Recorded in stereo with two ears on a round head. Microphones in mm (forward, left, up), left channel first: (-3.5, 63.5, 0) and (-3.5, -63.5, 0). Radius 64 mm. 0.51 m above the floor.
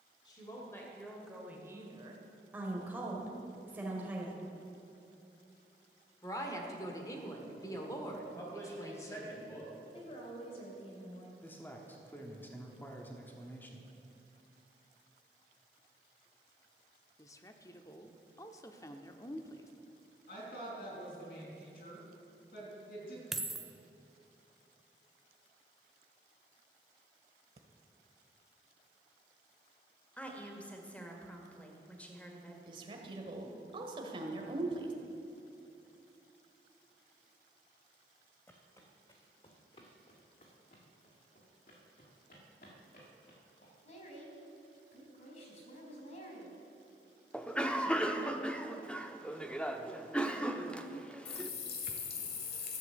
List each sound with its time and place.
0.2 s a woman speaking: 30° left (ahead or behind), 2 m; by 2.2 s 35° right (ahead or behind), 2.0 m
2.5 s a woman speaking: 10° right (ahead or behind), 2.5 m
6.2 s a woman speaking: 25° left (ahead or behind), 1.5 m
8.3 s a man speaking: 20° left (ahead or behind), 4 m
9.9 s a woman speaking: 40° left (ahead or behind), 2.5 m
11.4 s a man speaking: 15° left (ahead or behind), 1.3 m
17.2 s a woman speaking: 20° left (ahead or behind), 0.8 m
20.3 s a woman speaking: 70° left (ahead or behind), 4.5 m
23.3 s a dropped coin: centre (ahead or behind), 0.6 m
27.6 s breathing: 45° right (ahead or behind), 1.2 m
30.2 s a woman speaking: 10° left (ahead or behind), 1.6 m
32.7 s a woman speaking: 35° right (ahead or behind), 1.8 m
38.5 s footsteps: 15° left (ahead or behind), 2 m; by 43.7 s 75° left (ahead or behind), 6 m
43.9 s a woman speaking: 55° left (ahead or behind), 4.5 m
47.3 s a cough: 5° left (ahead or behind), 0.7 m
51.2 s a running tap: 75° left (ahead or behind), 1.5 m